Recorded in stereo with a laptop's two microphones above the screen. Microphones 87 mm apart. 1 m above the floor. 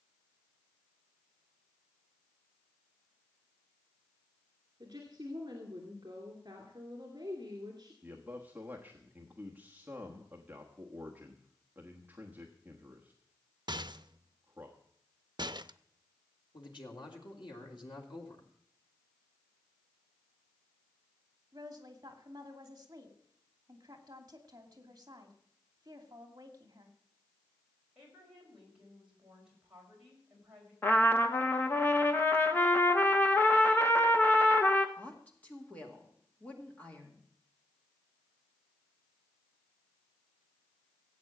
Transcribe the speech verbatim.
The gypsy woman wouldn't go without her little baby, which The above selection includes some of doubtful origin but intrinsic interest. Crow. Well, the geological era is not over. Rosalie thought her mother was asleep and crept on tiptoe to her side, fearful of waking her. Abraham Lincoln was born to poverty and private. Ought to will. Wooden iron.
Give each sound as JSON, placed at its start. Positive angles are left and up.
{"t": 4.8, "sound": "a woman speaking", "side_deg": -60, "distance_m": 2.5}
{"t": 8.0, "sound": "a man speaking", "side_deg": -20, "distance_m": 1.2}
{"t": 13.7, "sound": "a rattle", "side_deg": -65, "distance_m": 0.5}
{"t": 16.5, "sound": "a man speaking", "side_deg": 75, "distance_m": 3.0}
{"t": 21.5, "sound": "a woman speaking", "side_deg": -50, "distance_m": 2.5}
{"t": 27.9, "sound": "a woman speaking", "side_deg": -10, "distance_m": 5.5}
{"t": 30.8, "sound": "a trumpet", "side_deg": 25, "distance_m": 1.0}
{"t": 35.0, "sound": "a woman speaking", "side_deg": 20, "distance_m": 2.0}